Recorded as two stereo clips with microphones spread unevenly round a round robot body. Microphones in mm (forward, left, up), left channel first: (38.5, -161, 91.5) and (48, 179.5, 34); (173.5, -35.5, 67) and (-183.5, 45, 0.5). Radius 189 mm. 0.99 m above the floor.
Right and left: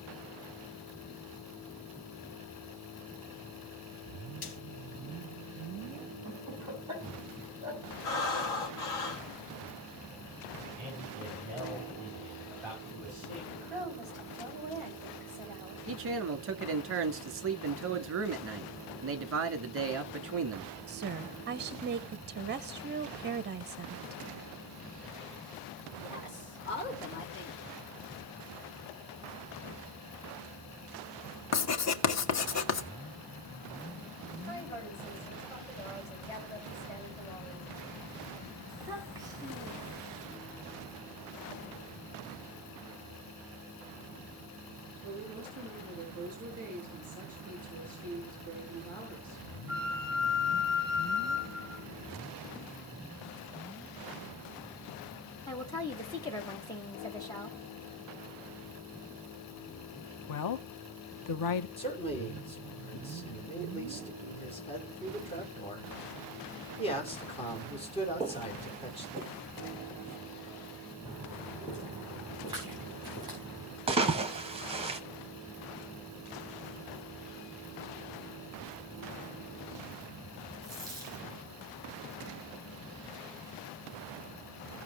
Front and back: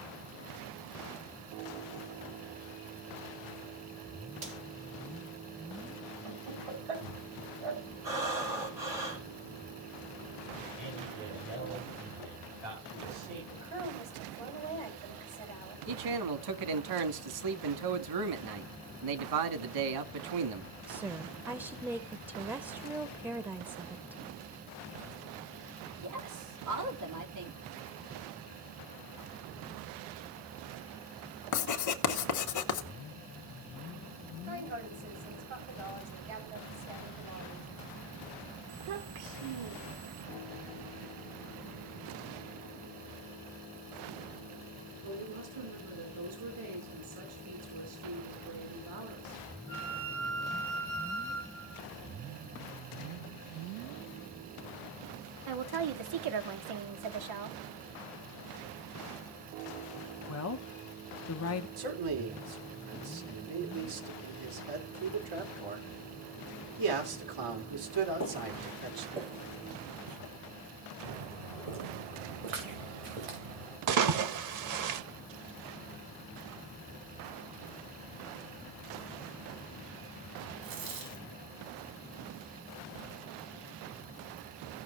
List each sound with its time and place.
4.4 s frying: 120° right, 3.5 m
6.2 s laughter: 170° left, 6 m
8.0 s breathing: 115° right, 3 m
10.8 s a man speaking: 175° left, 6.5 m
13.5 s a woman speaking: 175° left, 6 m
15.9 s a man speaking: 140° left, 1.6 m
20.9 s a woman speaking: 100° left, 0.6 m
26.0 s a woman speaking: 155° right, 3 m
31.5 s writing: 50° right, 1.2 m
34.4 s a woman speaking: 175° right, 6 m
38.7 s a child speaking: 170° left, 1.9 m
45.0 s a woman speaking: 155° left, 4 m
49.7 s a flute: 175° left, 8.5 m
55.5 s a woman speaking: 175° right, 2 m
60.3 s a woman speaking: 65° right, 0.9 m
61.8 s a man speaking: 170° right, 3.5 m
68.2 s footsteps: 5° left, 1.3 m; by 70.2 s 160° left, 1.3 m
71.0 s footsteps: 170° left, 5 m
73.9 s a splash: 155° left, 1.6 m
80.6 s a dropped coin: 170° left, 3.5 m